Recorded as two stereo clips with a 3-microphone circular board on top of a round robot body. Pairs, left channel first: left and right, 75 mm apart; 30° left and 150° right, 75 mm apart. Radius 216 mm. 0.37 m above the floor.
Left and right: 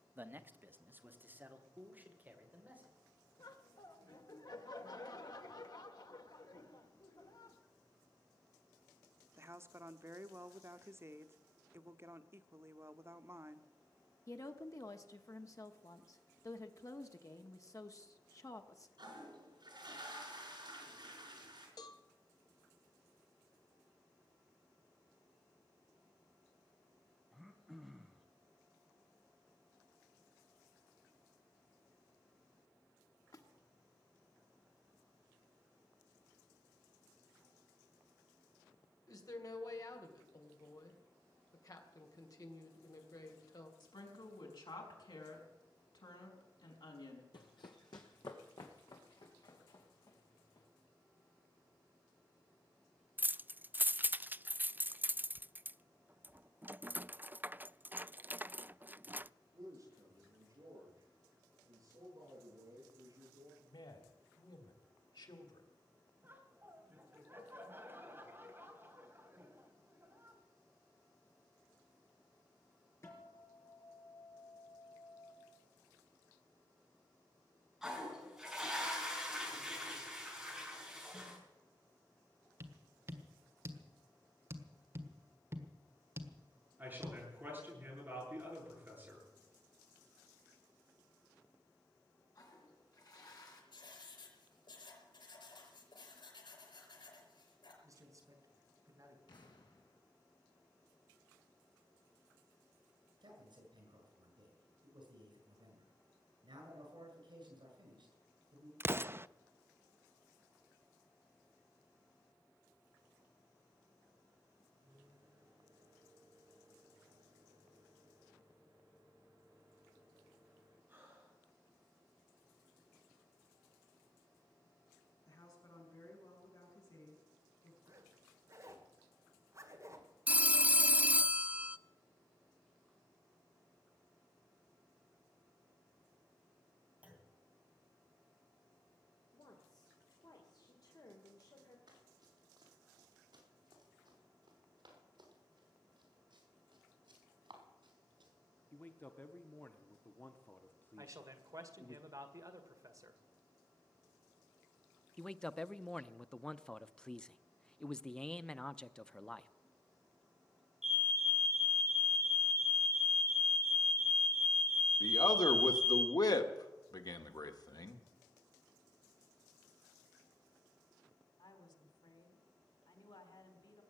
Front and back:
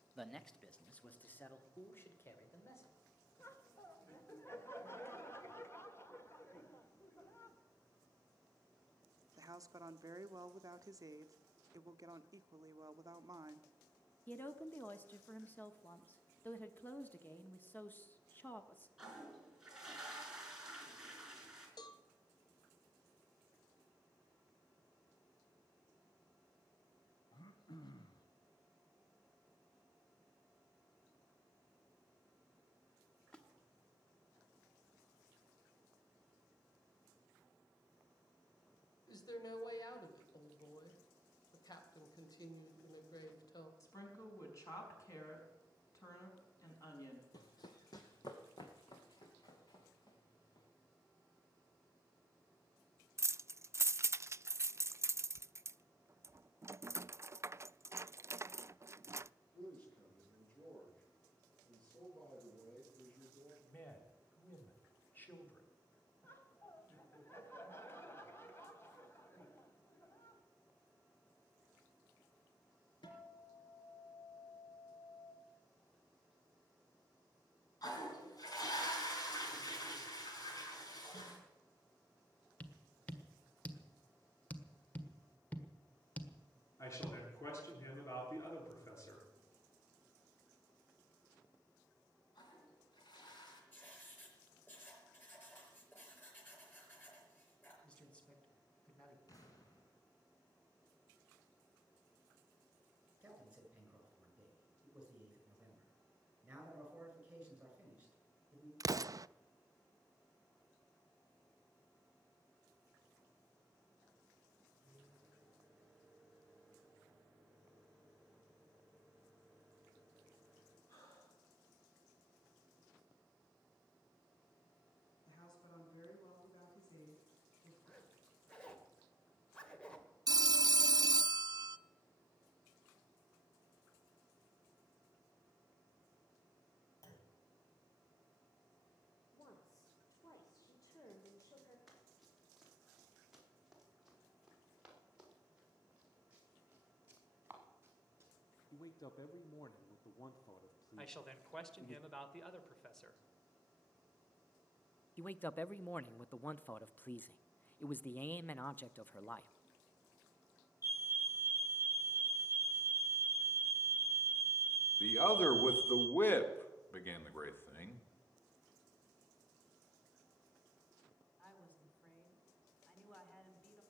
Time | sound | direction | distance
0.1 | a man speaking | 65° right | 1.3 m
3.4 | laughter | 80° left | 2.5 m
9.4 | a woman speaking | 135° right | 1.1 m
14.3 | a woman speaking | 85° left | 1.4 m
19.0 | a toilet flushing | 70° right | 5 m
21.8 | a cowbell | 60° left | 0.8 m
27.3 | throat clearing | straight ahead | 0.9 m
33.3 | a splash | 105° left | 1.8 m
39.1 | a woman speaking | 55° left | 3 m
43.8 | a woman speaking | 75° left | 5 m
47.3 | running footsteps | 70° left | 0.6 m
53.2 | keys jangling | 140° right | 0.5 m
59.5 | a man speaking | 50° right | 9.5 m
63.6 | a man speaking | 95° left | 3 m
66.2 | laughter | 30° right | 3.5 m
73.0 | a guitar | 40° left | 3.5 m
77.8 | a toilet flushing | 5° right | 6 m
82.6 | tapping | 40° right | 1.8 m
86.8 | a man speaking | 25° right | 8 m
92.3 | a toilet flushing | 50° left | 3 m
93.7 | writing | 95° left | 5 m
97.8 | a man speaking | 45° right | 4 m
99.3 | an explosion | 70° left | 2.5 m
103.2 | a man speaking | 75° right | 8 m
108.8 | an explosion | 140° right | 0.6 m
114.8 | a microwave | 60° right | 8.5 m
120.9 | breathing | 25° right | 7 m
125.2 | a woman speaking | 50° left | 6.5 m
127.8 | a zipper | 45° right | 2 m
130.3 | a phone ringing | 160° right | 0.7 m
137.0 | a clunk | 20° right | 2.5 m
139.3 | a woman speaking | 65° left | 2.5 m
141.9 | running footsteps | 60° right | 7 m
148.7 | a man speaking | 30° left | 1.1 m
151.0 | a man speaking | 55° right | 2 m
155.2 | a man speaking | 30° left | 0.8 m
160.8 | a fire alarm | 10° right | 5.5 m
165.0 | a man speaking | 85° left | 1.8 m
171.4 | a woman speaking | 100° left | 3 m